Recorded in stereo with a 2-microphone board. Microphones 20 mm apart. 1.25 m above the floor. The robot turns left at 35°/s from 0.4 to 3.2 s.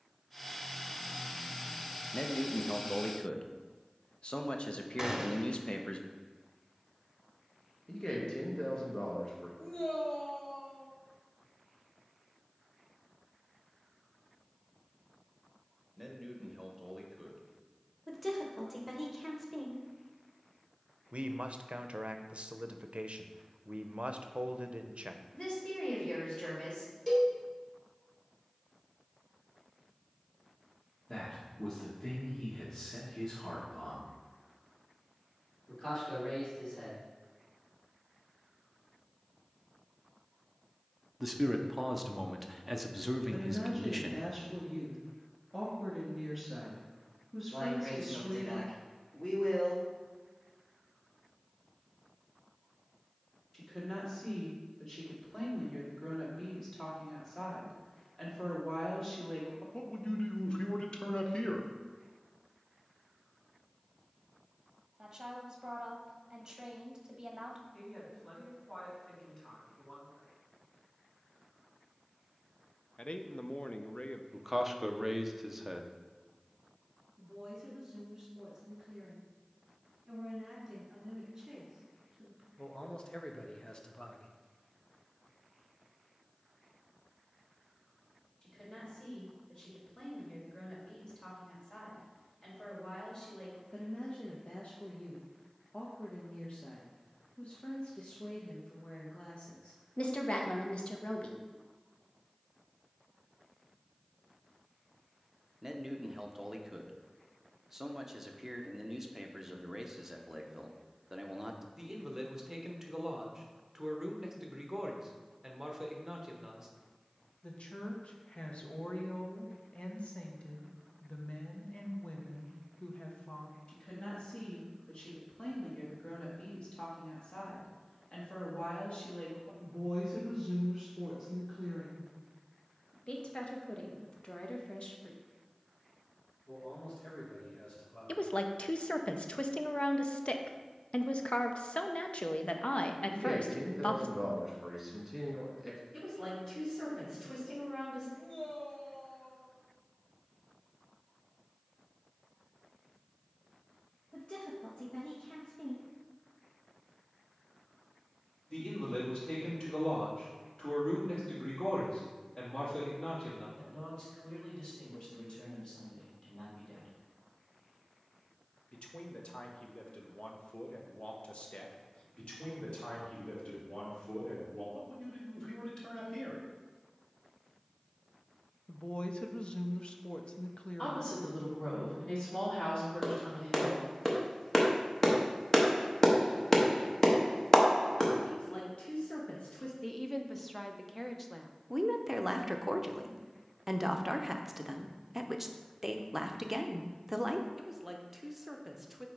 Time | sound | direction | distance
2.1 | a man speaking | 100° left | 0.7 m
5.0 | a gunshot | 25° right (ahead or behind) | 0.8 m
7.9 | a man speaking | 40° left (ahead or behind) | 1.4 m
9.6 | a man speaking | 45° left (ahead or behind) | 1.8 m
16.0 | a man speaking | centre (ahead or behind) | 1.2 m
18.1 | a woman speaking | centre (ahead or behind) | 1.2 m
21.1 | a man speaking | 75° right (ahead or behind) | 0.5 m
25.3 | a woman speaking | 50° left (ahead or behind) | 3 m
27.1 | a cowbell | 20° left (ahead or behind) | 2.5 m
31.1 | a man speaking | 20° left (ahead or behind) | 1.3 m
35.7 | a man speaking | 30° left (ahead or behind) | 2.5 m
41.2 | a man speaking | 5° left (ahead or behind) | 0.6 m
43.3 | a woman speaking | 5° right (ahead or behind) | 2 m
47.5 | a man speaking | 35° left (ahead or behind) | 2 m
53.5 | a woman speaking | 20° left (ahead or behind) | 2.5 m
59.7 | a man speaking | 55° left (ahead or behind) | 0.9 m
65.0 | a woman speaking | 25° right (ahead or behind) | 1.3 m
67.7 | a woman speaking | 40° left (ahead or behind) | 2.5 m
73.0 | a man speaking | 65° left (ahead or behind) | 0.5 m
74.3 | a man speaking | 5° right (ahead or behind) | 0.6 m
77.2 | a woman speaking | 20° right (ahead or behind) | 2.5 m
82.6 | a man speaking | 45° left (ahead or behind) | 0.8 m
88.4 | a woman speaking | 35° left (ahead or behind) | 2.5 m
93.7 | a woman speaking | 90° left | 0.9 m
100.0 | a woman speaking | 65° left (ahead or behind) | 1.0 m
105.6 | a man speaking | 10° right (ahead or behind) | 0.8 m
111.8 | a man speaking | 15° right (ahead or behind) | 1.1 m
117.4 | a woman speaking | 70° left (ahead or behind) | 1.1 m
123.7 | a woman speaking | 60° left (ahead or behind) | 1.8 m
129.6 | a woman speaking | 5° right (ahead or behind) | 1.3 m
133.1 | a woman speaking | 60° left (ahead or behind) | 1.1 m
136.4 | a man speaking | 75° left (ahead or behind) | 1.9 m
138.1 | a woman speaking | 70° left (ahead or behind) | 0.6 m
143.1 | a man speaking | 5° right (ahead or behind) | 1.8 m
145.9 | a woman speaking | 10° left (ahead or behind) | 3 m
148.2 | a man speaking | 50° left (ahead or behind) | 1.4 m
154.1 | a woman speaking | 65° left (ahead or behind) | 1.8 m
158.5 | a man speaking | 45° left (ahead or behind) | 2.5 m
163.6 | a man speaking | 45° left (ahead or behind) | 3 m
168.7 | a man speaking | 75° left (ahead or behind) | 1.0 m
172.2 | a man speaking | 60° left (ahead or behind) | 2.5 m
174.7 | a man speaking | 25° left (ahead or behind) | 2 m
178.7 | a woman speaking | 60° left (ahead or behind) | 0.6 m
180.8 | a woman speaking | 35° left (ahead or behind) | 3 m
183.0 | a clap | 20° left (ahead or behind) | 1.2 m
188.2 | a woman speaking | 60° left (ahead or behind) | 1.0 m
189.8 | a woman speaking | 10° left (ahead or behind) | 0.7 m
191.7 | a woman speaking | 15° right (ahead or behind) | 0.6 m
197.6 | a woman speaking | 10° right (ahead or behind) | 0.8 m